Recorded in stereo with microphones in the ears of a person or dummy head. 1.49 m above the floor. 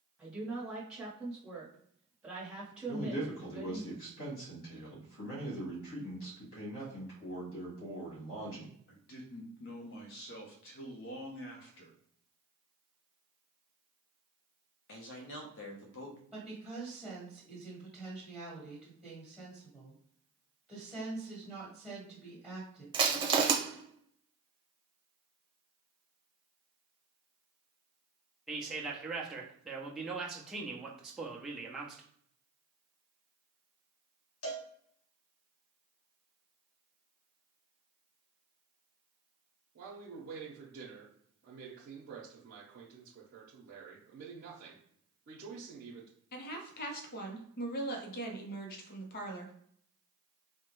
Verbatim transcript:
I do not like Chaplin's work, but I have to The only admit, difficulty good was the expense entailed, for many of the retreatants could pay nothing toward their board and lodging. I didn't know myself till long after. As I knelt there, the boat... But because sense is in potentiality to things sensible, the sense is not said to be active. They say that hereafter there will be no ascertaining what the spoil really amounts to. While we were waiting for dinner, I made a clean breast of my acquaintance with her to Larry, omitting nothing, rejoicing even... At half past one, Marilla again emerged from the parlor.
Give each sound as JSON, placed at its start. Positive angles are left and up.
{"t": 0.2, "sound": "a woman speaking", "side_deg": -5, "distance_m": 1.1}
{"t": 2.9, "sound": "a man speaking", "side_deg": 65, "distance_m": 1.8}
{"t": 8.9, "sound": "a man speaking", "side_deg": 60, "distance_m": 0.7}
{"t": 14.9, "sound": "a man speaking", "side_deg": 60, "distance_m": 0.8}
{"t": 16.3, "sound": "a woman speaking", "side_deg": 10, "distance_m": 1.4}
{"t": 22.9, "sound": "crushing", "side_deg": -25, "distance_m": 0.6}
{"t": 28.5, "sound": "a man speaking", "side_deg": 0, "distance_m": 0.7}
{"t": 34.4, "sound": "a cowbell", "side_deg": 75, "distance_m": 1.1}
{"t": 39.8, "sound": "a man speaking", "side_deg": -50, "distance_m": 0.8}
{"t": 46.3, "sound": "a woman speaking", "side_deg": 55, "distance_m": 0.7}